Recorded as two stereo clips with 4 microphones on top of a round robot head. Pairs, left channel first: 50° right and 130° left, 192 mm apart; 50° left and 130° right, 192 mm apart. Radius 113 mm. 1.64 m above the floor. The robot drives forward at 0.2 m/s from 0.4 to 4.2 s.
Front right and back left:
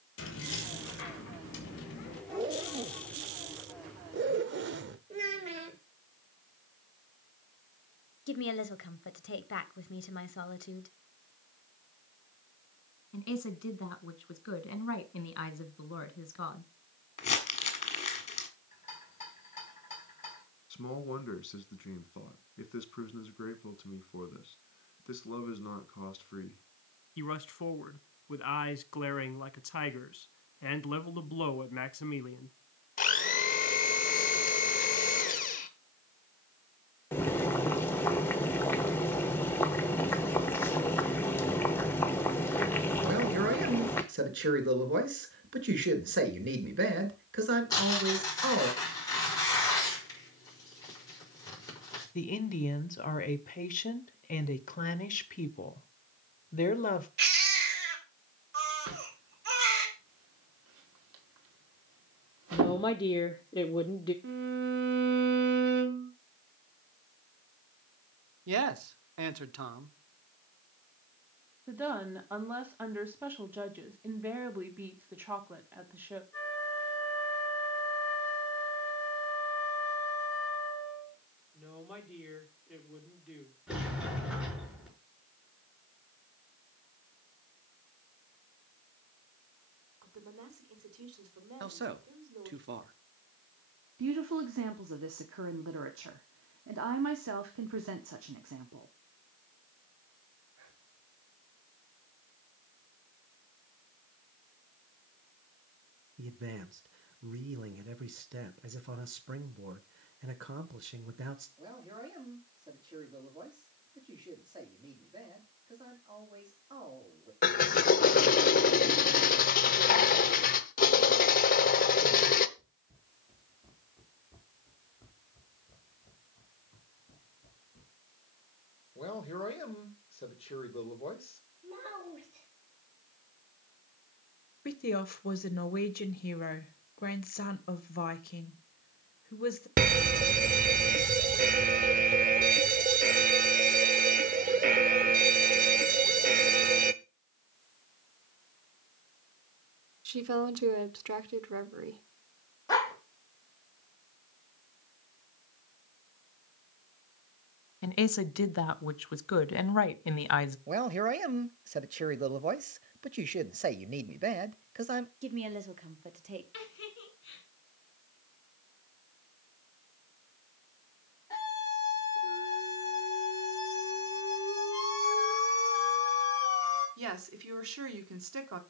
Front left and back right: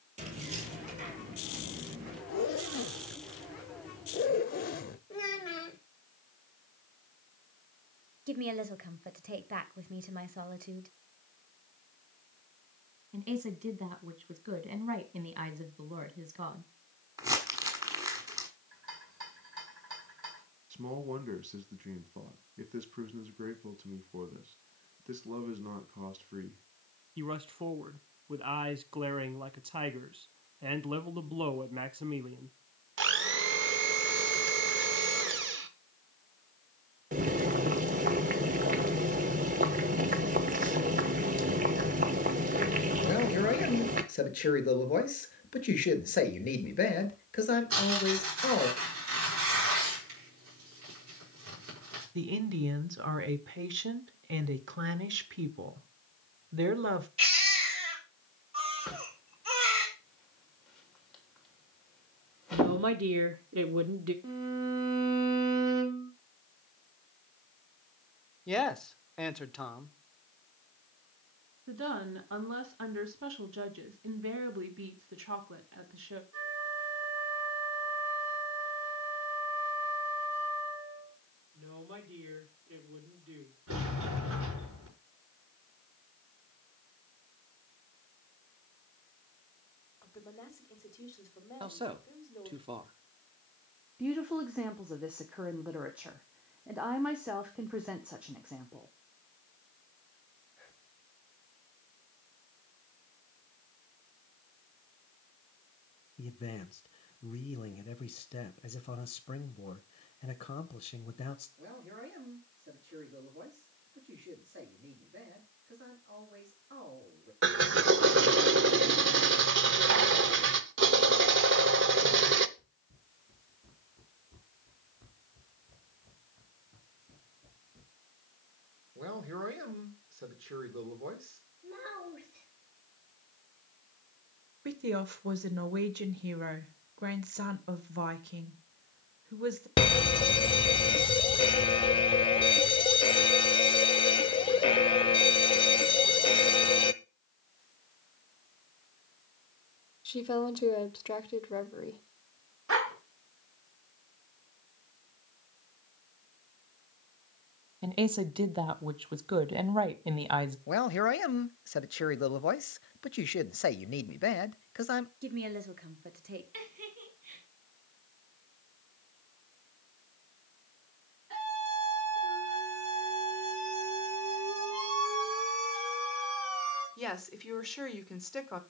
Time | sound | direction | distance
0.2 | keys jangling | 75° right | 3 m
2.3 | a zipper | 60° left | 0.7 m
5.1 | a child speaking | 100° left | 0.6 m
8.3 | a woman speaking | 80° right | 1.0 m
13.1 | a woman speaking | 75° right | 1.5 m
17.2 | crumpling | 70° right | 1.4 m
18.7 | a rattle | 105° right | 4 m
20.7 | a man speaking | 75° right | 1.5 m
27.2 | a man speaking | 65° right | 1.0 m
33.0 | a blender | 100° right | 1.2 m
37.1 | boiling | 120° right | 0.7 m
43.0 | a man speaking | 100° left | 3.5 m
47.7 | tearing paper | 120° right | 6 m
52.1 | a woman speaking | 100° right | 1.1 m
57.2 | a baby crying | 165° left | 6 m
58.9 | a whoosh | 140° left | 3 m
62.5 | a woman speaking | 115° right | 0.7 m
64.2 | a violin | 160° left | 1.9 m
68.5 | a man speaking | 135° left | 1.1 m
71.7 | a woman speaking | 150° right | 2.5 m
76.3 | a flute | 130° right | 5.5 m
81.5 | a woman speaking | 140° right | 4.5 m
83.7 | a sliding door | 145° right | 6 m
90.0 | a woman speaking | 125° left | 3.5 m
91.6 | a man speaking | 165° left | 1.2 m
94.0 | a woman speaking | 145° left | 1.2 m
100.6 | whispering | 135° left | 1.4 m
106.2 | a man speaking | 105° left | 0.9 m
111.6 | a man speaking | 160° right | 5 m
117.4 | a drill | 100° right | 0.7 m
122.6 | footsteps | 165° right | 5.5 m
128.9 | a man speaking | 110° right | 3 m
131.6 | a child speaking | 175° right | 5.5 m
134.7 | a woman speaking | 90° right | 1.2 m
139.8 | a fire alarm | 105° left | 0.8 m
150.1 | a woman speaking | 115° left | 1.0 m
152.7 | a dog barking | 120° right | 2 m
157.8 | a woman speaking | 65° right | 0.7 m
160.7 | a man speaking | 75° left | 0.6 m
165.2 | a woman speaking | 175° right | 1.5 m
166.5 | a giggle | 80° right | 1.9 m
171.3 | a scream | 125° right | 6.5 m
177.0 | a woman speaking | 140° left | 2 m